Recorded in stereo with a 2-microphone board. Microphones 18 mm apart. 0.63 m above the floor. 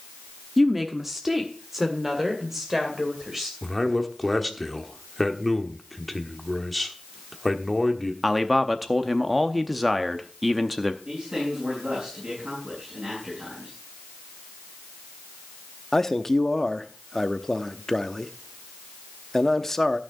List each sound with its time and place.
0.6 s a woman speaking: 5° right (ahead or behind), 0.8 m; by 3.5 s 20° right (ahead or behind), 2.5 m
3.6 s a man speaking: centre (ahead or behind), 1.3 m
8.2 s a man speaking: 5° right (ahead or behind), 0.6 m
11.1 s a man speaking: 50° right (ahead or behind), 6 m
15.9 s a man speaking: 20° left (ahead or behind), 0.6 m